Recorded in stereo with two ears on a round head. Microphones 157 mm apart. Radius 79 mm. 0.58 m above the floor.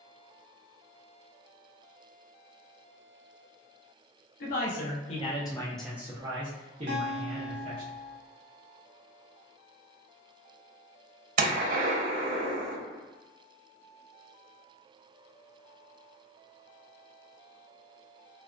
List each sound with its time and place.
4.4 s a man speaking: 55° left (ahead or behind), 0.9 m; by 7.9 s 55° right (ahead or behind), 1.3 m
6.9 s a guitar: 55° right (ahead or behind), 1.1 m
11.4 s a gunshot: 60° right (ahead or behind), 1.6 m